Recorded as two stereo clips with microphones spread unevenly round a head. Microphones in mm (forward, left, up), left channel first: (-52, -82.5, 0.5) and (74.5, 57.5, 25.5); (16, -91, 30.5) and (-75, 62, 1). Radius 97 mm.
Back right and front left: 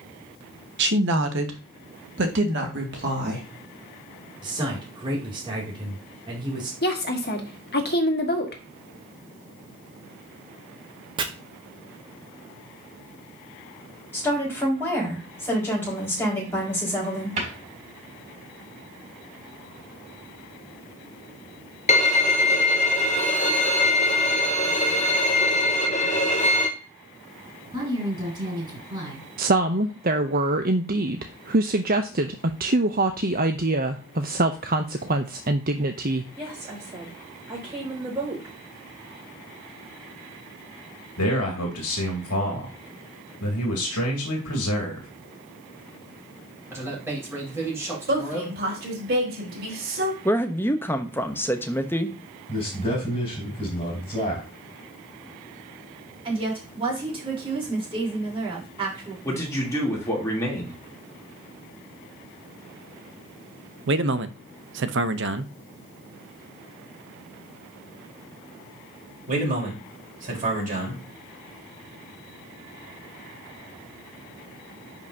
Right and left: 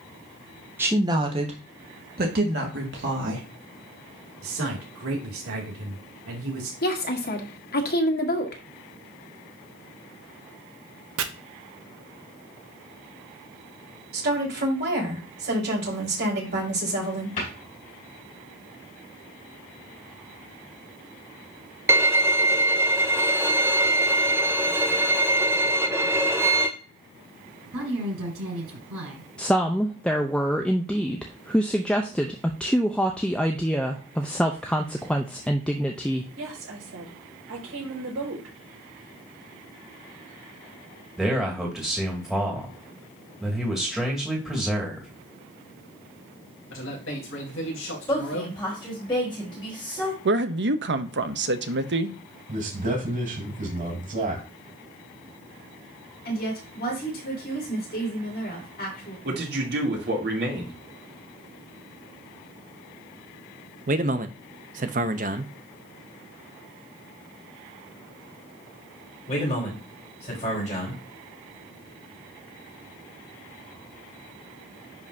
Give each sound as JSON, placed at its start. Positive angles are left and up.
{"t": 0.8, "sound": "a woman speaking", "azimuth_deg": 35, "distance_m": 1.1}
{"t": 4.4, "sound": "a man speaking", "azimuth_deg": 115, "distance_m": 2.5}
{"t": 6.8, "sound": "a woman speaking", "azimuth_deg": -95, "distance_m": 1.7}
{"t": 11.2, "sound": "chopping", "azimuth_deg": 110, "distance_m": 0.8}
{"t": 14.1, "sound": "a woman speaking", "azimuth_deg": 150, "distance_m": 4.5}
{"t": 17.4, "sound": "a cupboard door", "azimuth_deg": -5, "distance_m": 5.5}
{"t": 21.9, "sound": "a violin", "azimuth_deg": -160, "distance_m": 0.9}
{"t": 27.7, "sound": "a woman speaking", "azimuth_deg": 120, "distance_m": 6.0}
{"t": 29.4, "sound": "a woman speaking", "azimuth_deg": 20, "distance_m": 0.5}
{"t": 36.4, "sound": "a woman speaking", "azimuth_deg": 125, "distance_m": 5.0}
{"t": 41.2, "sound": "a man speaking", "azimuth_deg": -150, "distance_m": 2.0}
{"t": 46.7, "sound": "a man speaking", "azimuth_deg": -30, "distance_m": 4.0}
{"t": 48.1, "sound": "a woman speaking", "azimuth_deg": 10, "distance_m": 3.5}
{"t": 50.2, "sound": "a woman speaking", "azimuth_deg": 145, "distance_m": 0.7}
{"t": 52.5, "sound": "a man speaking", "azimuth_deg": 165, "distance_m": 5.0}
{"t": 56.2, "sound": "a woman speaking", "azimuth_deg": -15, "distance_m": 3.5}
{"t": 59.2, "sound": "a man speaking", "azimuth_deg": 150, "distance_m": 3.0}
{"t": 63.9, "sound": "a man speaking", "azimuth_deg": 65, "distance_m": 0.7}
{"t": 69.3, "sound": "a man speaking", "azimuth_deg": 0, "distance_m": 4.0}